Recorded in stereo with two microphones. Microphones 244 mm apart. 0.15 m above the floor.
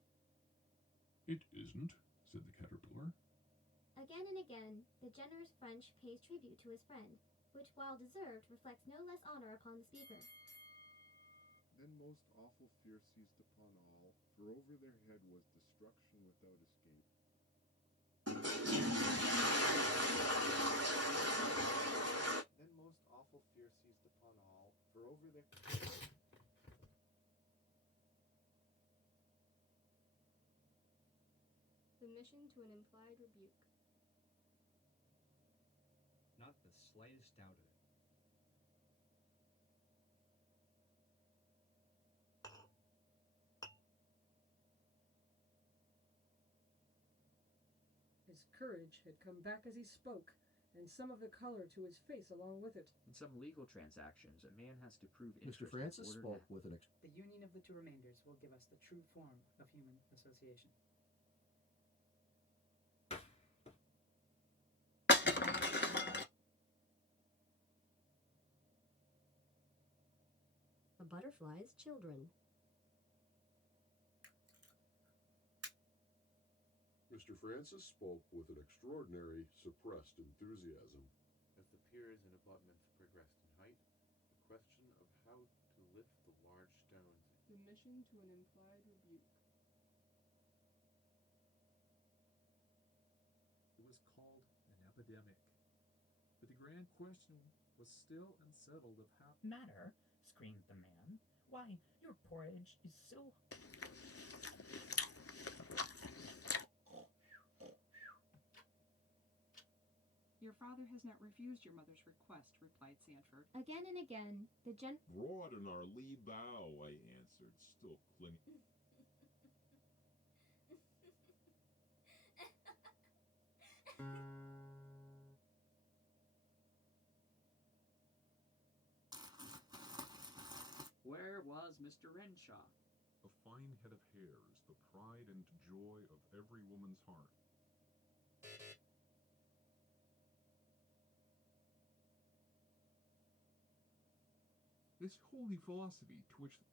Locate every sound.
1.3 s a man speaking: 35° left (ahead or behind), 3 m
4.0 s a woman speaking: 20° left (ahead or behind), 1.4 m
9.9 s a bell: 45° right (ahead or behind), 2 m
11.7 s a man speaking: 60° left (ahead or behind), 2.5 m
18.3 s a toilet flushing: 85° right, 1.3 m
22.5 s a man speaking: 40° left (ahead or behind), 2.5 m
25.5 s tearing paper: 45° left (ahead or behind), 2.5 m
32.0 s a woman speaking: 15° right (ahead or behind), 1.6 m
36.4 s a man speaking: 25° left (ahead or behind), 1.8 m
42.4 s a clink: 15° left (ahead or behind), 1.0 m
48.3 s a woman speaking: 45° right (ahead or behind), 2 m
53.1 s a man speaking: 5° left (ahead or behind), 1.1 m
55.4 s a man speaking: 25° left (ahead or behind), 1.4 m
57.0 s a man speaking: 40° left (ahead or behind), 2.5 m
63.1 s a door slam: 25° left (ahead or behind), 1.5 m
65.1 s breaking glass: 45° left (ahead or behind), 0.9 m
71.0 s a woman speaking: 5° right (ahead or behind), 1.2 m
74.2 s a camera shutter: 75° right (ahead or behind), 1.4 m
77.1 s a man speaking: 40° left (ahead or behind), 2.5 m
81.6 s a man speaking: 45° left (ahead or behind), 2.5 m
87.5 s a woman speaking: 30° left (ahead or behind), 2.5 m
93.8 s a man speaking: 50° left (ahead or behind), 2.5 m
99.4 s a man speaking: 60° left (ahead or behind), 3 m
103.5 s chewing: 70° left (ahead or behind), 0.5 m
106.9 s snoring: 70° right (ahead or behind), 1.2 m
108.3 s ticking: 35° left (ahead or behind), 2.5 m
110.4 s a woman speaking: 5° right (ahead or behind), 1.5 m
113.5 s a woman speaking: 25° right (ahead or behind), 1.1 m
115.1 s a man speaking: 35° left (ahead or behind), 1.7 m
118.5 s a giggle: 35° left (ahead or behind), 2.5 m
124.0 s a guitar: 5° left (ahead or behind), 0.8 m
129.1 s crumpling: 15° right (ahead or behind), 0.7 m
131.0 s a man speaking: 15° left (ahead or behind), 1.5 m
133.2 s a man speaking: 5° right (ahead or behind), 1.3 m
138.4 s a buzzer: 10° right (ahead or behind), 1.1 m
145.0 s a man speaking: 5° right (ahead or behind), 1.6 m